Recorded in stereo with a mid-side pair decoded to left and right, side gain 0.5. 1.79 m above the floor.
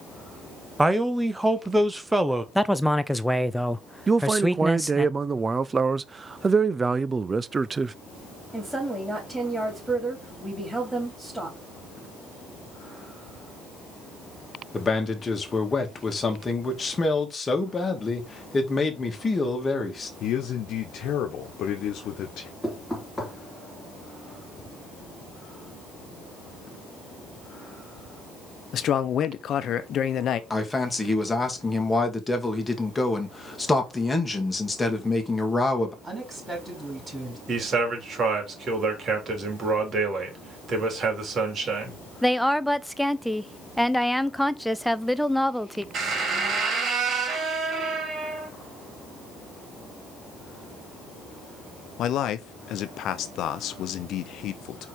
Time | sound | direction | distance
0.8 | a man speaking | 10° right | 1.1 m
2.5 | a man speaking | straight ahead | 0.7 m
4.1 | a man speaking | 30° right | 0.5 m
8.5 | a woman speaking | 10° right | 3.5 m
14.7 | a man speaking | 30° left | 2 m
20.2 | a man speaking | 65° left | 1.3 m
22.6 | knocking | 10° left | 3 m
28.7 | a man speaking | 55° left | 1.0 m
30.5 | a man speaking | 15° left | 2.5 m
36.0 | a woman speaking | 25° right | 4.5 m
37.5 | a man speaking | 45° right | 3.5 m
42.2 | a woman speaking | straight ahead | 0.6 m
45.9 | a squeak | 55° right | 3.5 m
52.0 | a man speaking | 65° left | 0.9 m